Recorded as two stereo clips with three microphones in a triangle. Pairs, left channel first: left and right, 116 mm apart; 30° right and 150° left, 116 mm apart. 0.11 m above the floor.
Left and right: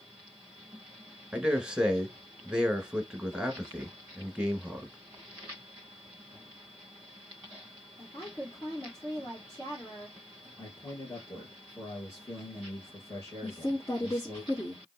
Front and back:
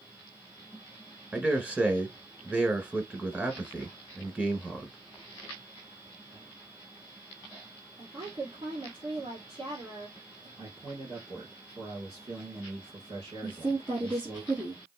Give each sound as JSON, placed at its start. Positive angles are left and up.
{"t": 1.3, "sound": "a man speaking", "azimuth_deg": -160, "distance_m": 1.1}
{"t": 8.0, "sound": "a woman speaking", "azimuth_deg": 135, "distance_m": 3.0}
{"t": 10.6, "sound": "a man speaking", "azimuth_deg": 140, "distance_m": 2.5}
{"t": 13.4, "sound": "a woman speaking", "azimuth_deg": 120, "distance_m": 2.5}